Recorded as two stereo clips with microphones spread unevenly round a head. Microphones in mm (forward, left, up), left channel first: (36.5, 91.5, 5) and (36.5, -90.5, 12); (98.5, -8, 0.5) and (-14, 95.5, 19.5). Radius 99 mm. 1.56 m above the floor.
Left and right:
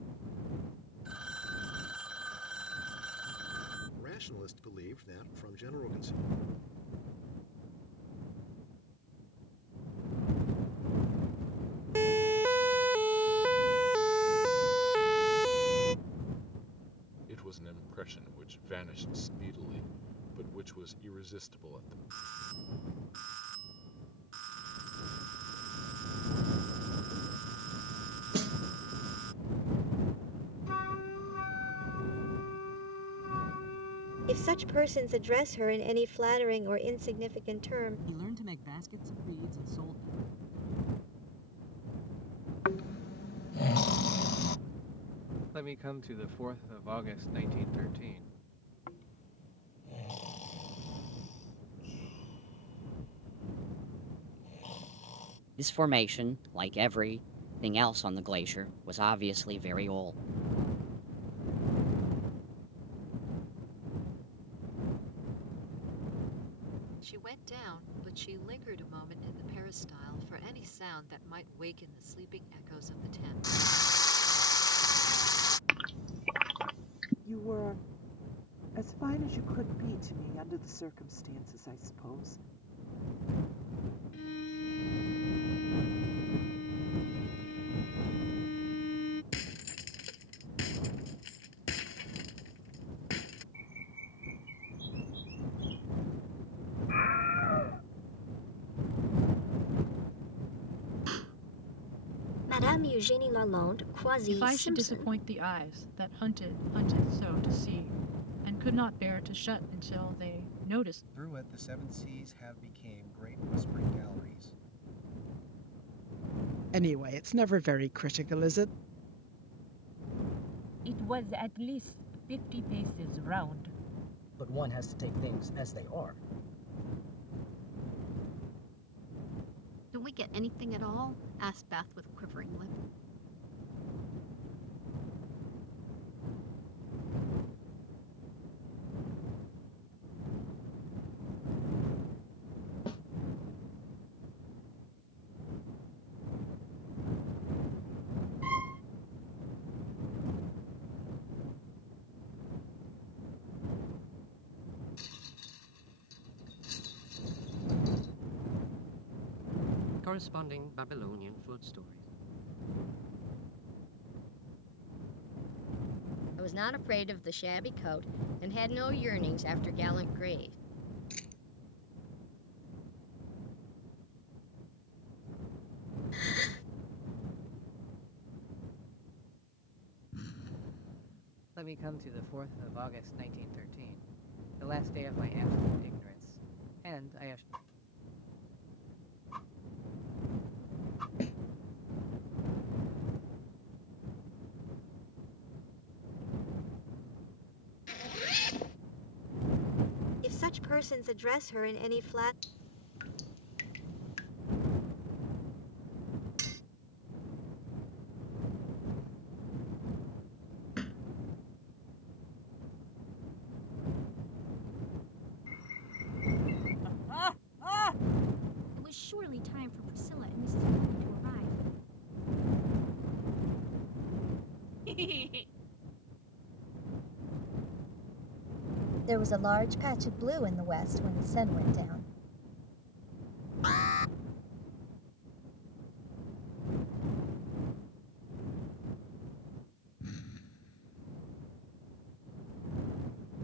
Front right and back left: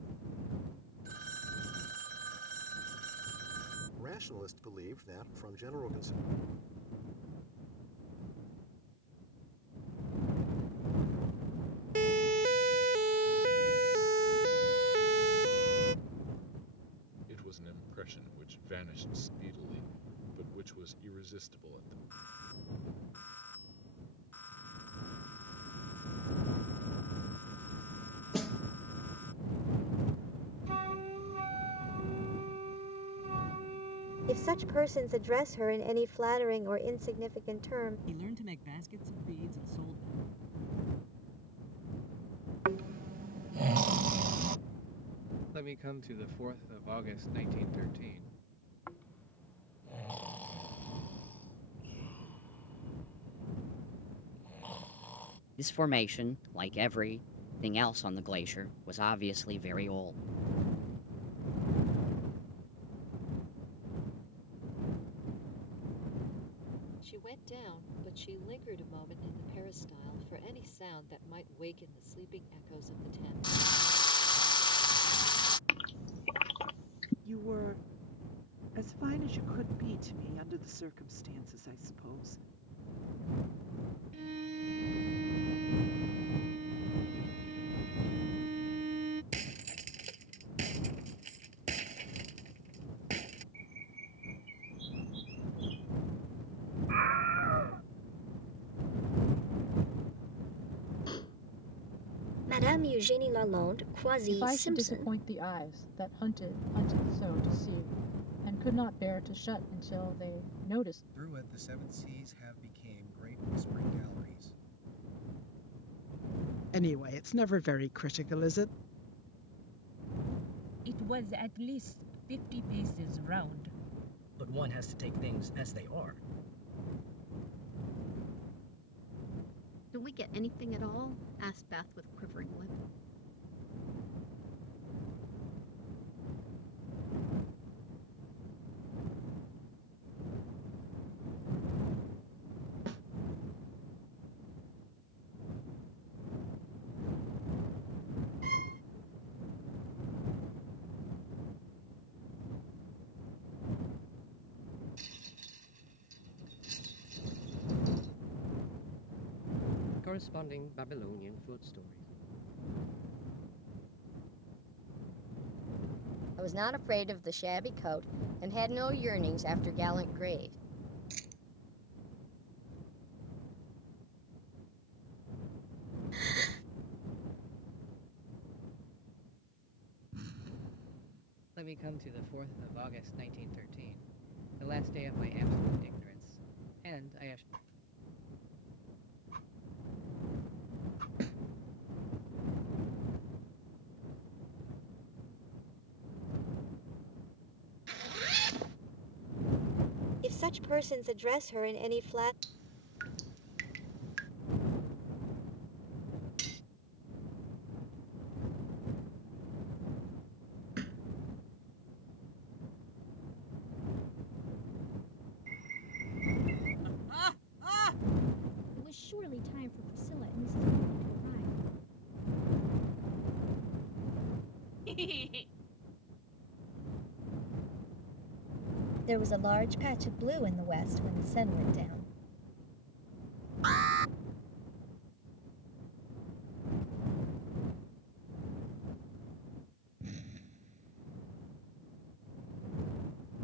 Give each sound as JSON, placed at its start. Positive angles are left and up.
{"t": 1.1, "sound": "a phone ringing", "azimuth_deg": -175}
{"t": 4.0, "sound": "a man speaking", "azimuth_deg": 70}
{"t": 11.9, "sound": "a siren", "azimuth_deg": -170}
{"t": 17.3, "sound": "a man speaking", "azimuth_deg": 180}
{"t": 22.1, "sound": "a doorbell", "azimuth_deg": -125}
{"t": 28.3, "sound": "a snare drum", "azimuth_deg": -130}
{"t": 30.7, "sound": "a flute", "azimuth_deg": 90}
{"t": 34.3, "sound": "a woman speaking", "azimuth_deg": -145}
{"t": 38.1, "sound": "a man speaking", "azimuth_deg": -160}
{"t": 42.6, "sound": "snoring", "azimuth_deg": 130}
{"t": 45.5, "sound": "a man speaking", "azimuth_deg": -170}
{"t": 48.9, "sound": "snoring", "azimuth_deg": 35}
{"t": 55.6, "sound": "a man speaking", "azimuth_deg": -60}
{"t": 67.0, "sound": "a woman speaking", "azimuth_deg": -105}
{"t": 73.4, "sound": "a drill", "azimuth_deg": 20}
{"t": 75.7, "sound": "a gasp", "azimuth_deg": -10}
{"t": 77.2, "sound": "a woman speaking", "azimuth_deg": 165}
{"t": 84.1, "sound": "a violin", "azimuth_deg": 105}
{"t": 89.3, "sound": "breaking glass", "azimuth_deg": 110}
{"t": 93.5, "sound": "a bird", "azimuth_deg": -170}
{"t": 96.9, "sound": "a scream", "azimuth_deg": 140}
{"t": 101.1, "sound": "a pop", "azimuth_deg": -115}
{"t": 102.5, "sound": "a woman speaking", "azimuth_deg": 115}
{"t": 104.3, "sound": "a woman speaking", "azimuth_deg": -115}
{"t": 111.2, "sound": "a man speaking", "azimuth_deg": 175}
{"t": 116.7, "sound": "a woman speaking", "azimuth_deg": -60}
{"t": 120.8, "sound": "a woman speaking", "azimuth_deg": -175}
{"t": 124.4, "sound": "a man speaking", "azimuth_deg": 165}
{"t": 129.9, "sound": "a woman speaking", "azimuth_deg": -85}
{"t": 142.9, "sound": "a snare drum", "azimuth_deg": 160}
{"t": 148.4, "sound": "a violin", "azimuth_deg": -170}
{"t": 155.0, "sound": "a rattle", "azimuth_deg": 100}
{"t": 160.0, "sound": "a man speaking", "azimuth_deg": -95}
{"t": 166.4, "sound": "a woman speaking", "azimuth_deg": 70}
{"t": 171.1, "sound": "a dropped coin", "azimuth_deg": 175}
{"t": 176.1, "sound": "a gasp", "azimuth_deg": 130}
{"t": 180.1, "sound": "an explosion", "azimuth_deg": 135}
{"t": 181.6, "sound": "a man speaking", "azimuth_deg": -170}
{"t": 187.5, "sound": "a whoosh", "azimuth_deg": 180}
{"t": 191.2, "sound": "a snare drum", "azimuth_deg": 150}
{"t": 197.9, "sound": "a zipper", "azimuth_deg": 145}
{"t": 200.2, "sound": "a woman speaking", "azimuth_deg": 90}
{"t": 202.4, "sound": "dripping", "azimuth_deg": 155}
{"t": 206.4, "sound": "cutlery clinking", "azimuth_deg": -165}
{"t": 210.8, "sound": "a thud", "azimuth_deg": 180}
{"t": 215.5, "sound": "a bird", "azimuth_deg": 100}
{"t": 216.8, "sound": "a scream", "azimuth_deg": 170}
{"t": 218.8, "sound": "a woman speaking", "azimuth_deg": -105}
{"t": 224.9, "sound": "a giggle", "azimuth_deg": -145}
{"t": 229.1, "sound": "a woman speaking", "azimuth_deg": -165}
{"t": 233.6, "sound": "an alarm", "azimuth_deg": 145}
{"t": 240.0, "sound": "an explosion", "azimuth_deg": 100}